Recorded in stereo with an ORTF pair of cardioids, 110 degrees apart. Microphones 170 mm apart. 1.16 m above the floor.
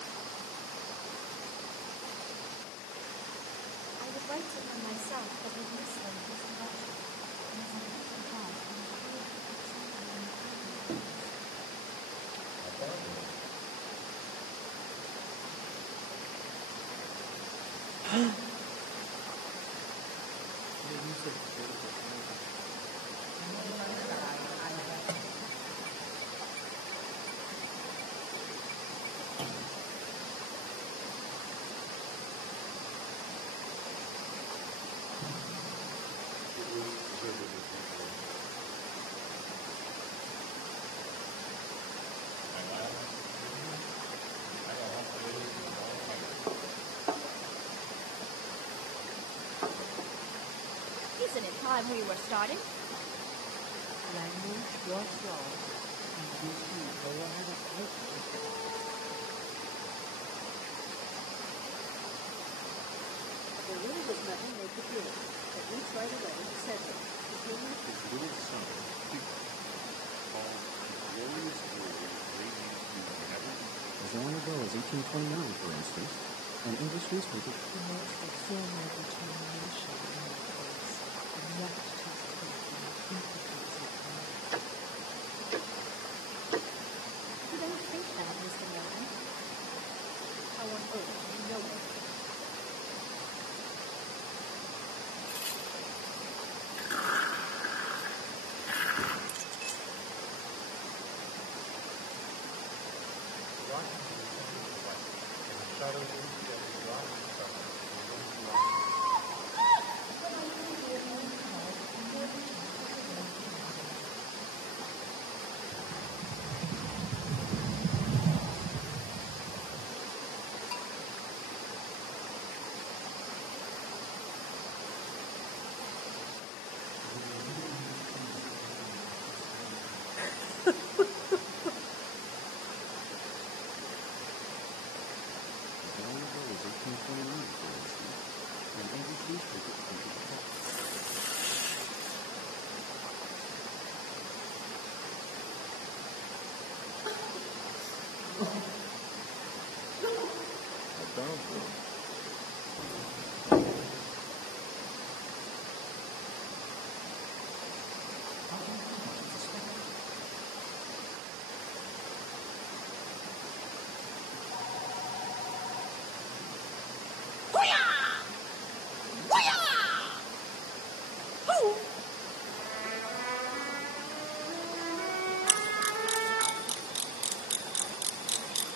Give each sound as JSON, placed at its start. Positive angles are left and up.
{"t": 4.0, "sound": "a woman speaking", "azimuth_deg": -20, "distance_m": 3.0}
{"t": 10.9, "sound": "a cupboard door", "azimuth_deg": -40, "distance_m": 1.3}
{"t": 12.6, "sound": "a man speaking", "azimuth_deg": 25, "distance_m": 6.0}
{"t": 18.0, "sound": "a gasp", "azimuth_deg": -60, "distance_m": 1.2}
{"t": 20.8, "sound": "a man speaking", "azimuth_deg": -50, "distance_m": 1.7}
{"t": 23.4, "sound": "a woman speaking", "azimuth_deg": -60, "distance_m": 8.0}
{"t": 25.1, "sound": "an alarm", "azimuth_deg": -25, "distance_m": 5.0}
{"t": 29.4, "sound": "a clunk", "azimuth_deg": -30, "distance_m": 2.5}
{"t": 35.2, "sound": "an explosion", "azimuth_deg": -35, "distance_m": 2.5}
{"t": 36.6, "sound": "a man speaking", "azimuth_deg": -60, "distance_m": 3.5}
{"t": 42.5, "sound": "a man speaking", "azimuth_deg": -60, "distance_m": 8.0}
{"t": 46.5, "sound": "dishes clattering", "azimuth_deg": -25, "distance_m": 2.5}
{"t": 51.2, "sound": "a woman speaking", "azimuth_deg": -60, "distance_m": 0.6}
{"t": 54.1, "sound": "a woman speaking", "azimuth_deg": -10, "distance_m": 2.0}
{"t": 57.0, "sound": "a man speaking", "azimuth_deg": -35, "distance_m": 1.0}
{"t": 58.3, "sound": "a guitar", "azimuth_deg": 30, "distance_m": 3.5}
{"t": 63.6, "sound": "a woman speaking", "azimuth_deg": -15, "distance_m": 3.5}
{"t": 67.9, "sound": "a man speaking", "azimuth_deg": -65, "distance_m": 1.7}
{"t": 74.0, "sound": "a man speaking", "azimuth_deg": -30, "distance_m": 0.8}
{"t": 77.7, "sound": "a woman speaking", "azimuth_deg": 35, "distance_m": 0.7}
{"t": 84.5, "sound": "ticking", "azimuth_deg": -25, "distance_m": 0.6}
{"t": 87.4, "sound": "a woman speaking", "azimuth_deg": -50, "distance_m": 1.9}
{"t": 90.5, "sound": "a woman speaking", "azimuth_deg": -5, "distance_m": 3.0}
{"t": 95.3, "sound": "a crack", "azimuth_deg": 10, "distance_m": 6.5}
{"t": 99.3, "sound": "a clink", "azimuth_deg": -45, "distance_m": 0.7}
{"t": 103.6, "sound": "a man speaking", "azimuth_deg": -35, "distance_m": 5.5}
{"t": 108.5, "sound": "a scream", "azimuth_deg": -30, "distance_m": 3.0}
{"t": 110.1, "sound": "a woman speaking", "azimuth_deg": -35, "distance_m": 7.0}
{"t": 115.7, "sound": "a rattle", "azimuth_deg": -40, "distance_m": 1.1}
{"t": 120.7, "sound": "a bell", "azimuth_deg": 50, "distance_m": 0.5}
{"t": 127.0, "sound": "a man speaking", "azimuth_deg": -50, "distance_m": 9.5}
{"t": 130.2, "sound": "a giggle", "azimuth_deg": 15, "distance_m": 0.7}
{"t": 135.8, "sound": "a man speaking", "azimuth_deg": 65, "distance_m": 0.8}
{"t": 140.5, "sound": "tearing paper", "azimuth_deg": 10, "distance_m": 8.5}
{"t": 147.1, "sound": "crying", "azimuth_deg": -20, "distance_m": 8.5}
{"t": 150.9, "sound": "a man speaking", "azimuth_deg": 25, "distance_m": 0.9}
{"t": 152.8, "sound": "a doorbell", "azimuth_deg": 15, "distance_m": 3.0}
{"t": 158.5, "sound": "a man speaking", "azimuth_deg": -70, "distance_m": 9.5}
{"t": 164.3, "sound": "a phone ringing", "azimuth_deg": 45, "distance_m": 3.0}
{"t": 167.5, "sound": "a shout", "azimuth_deg": 0, "distance_m": 1.0}
{"t": 172.5, "sound": "a trumpet", "azimuth_deg": -60, "distance_m": 6.5}
{"t": 175.5, "sound": "a camera shutter", "azimuth_deg": -50, "distance_m": 5.5}